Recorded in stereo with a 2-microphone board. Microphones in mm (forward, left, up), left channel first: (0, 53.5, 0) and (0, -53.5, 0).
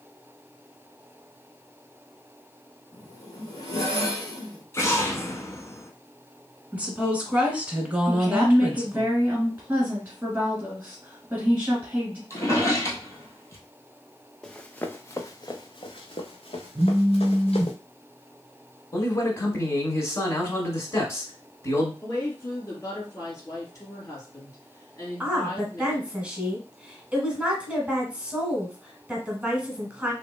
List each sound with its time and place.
2.9 s a zipper: 40° left (ahead or behind), 2 m
4.7 s an explosion: 30° left (ahead or behind), 0.7 m
6.7 s a woman speaking: 15° right (ahead or behind), 1.4 m
8.1 s a woman speaking: 20° right (ahead or behind), 1.4 m
12.3 s a drawer: 30° left (ahead or behind), 1.3 m
14.4 s running footsteps: 5° left (ahead or behind), 0.8 m; by 17.8 s 80° left, 1.7 m
16.8 s a phone buzzing: 40° right (ahead or behind), 0.5 m
18.9 s a man speaking: 30° left (ahead or behind), 1.4 m
22.0 s a woman speaking: 35° left (ahead or behind), 2.5 m
25.2 s a woman speaking: 10° right (ahead or behind), 1.3 m